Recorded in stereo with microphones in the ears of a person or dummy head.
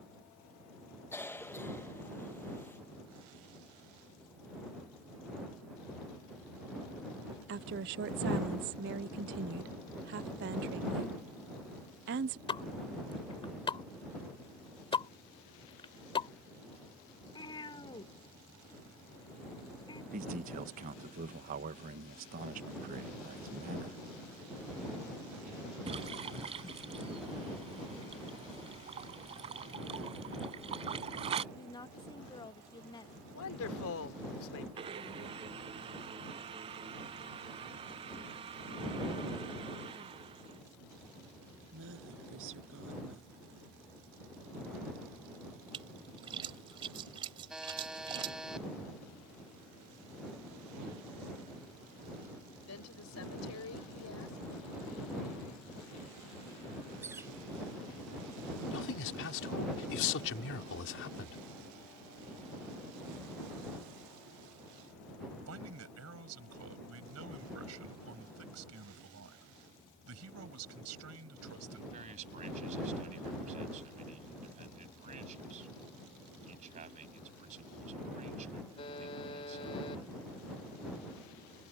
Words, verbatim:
After a short silence, Mary continued, half banteringly. Anne's... These details counted little, however, in the astonishment created by his manner. He's not the same girl that you've met. Wonderful! If such a miracle has happened. Finding that arrows and cloak made no impression on the thick skin of the lion, the hero was constrained to trust in various branches of study represents many independent branches, each having its principles of arrangement.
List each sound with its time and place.
1.1 s a cough: 15° left (ahead or behind)
7.5 s a woman speaking: 45° right (ahead or behind)
12.5 s a pop: 25° left (ahead or behind)
17.2 s a cat meowing: 25° left (ahead or behind)
20.1 s a man speaking: 40° right (ahead or behind)
25.9 s a splash: 30° right (ahead or behind)
31.5 s a woman speaking: 20° left (ahead or behind)
33.3 s a man speaking: 80° left
34.8 s a blender: 25° right (ahead or behind)
41.7 s a woman speaking: 70° right (ahead or behind)
45.7 s a splash: 30° right (ahead or behind)
47.5 s a buzzer: 5° right (ahead or behind)
52.7 s a woman speaking: 85° left
57.0 s a bird: 15° right (ahead or behind)
58.7 s a man speaking: 70° left (ahead or behind)
65.5 s a man speaking: 85° right
71.9 s a man speaking: 35° right (ahead or behind)
78.8 s a buzzer: 15° left (ahead or behind)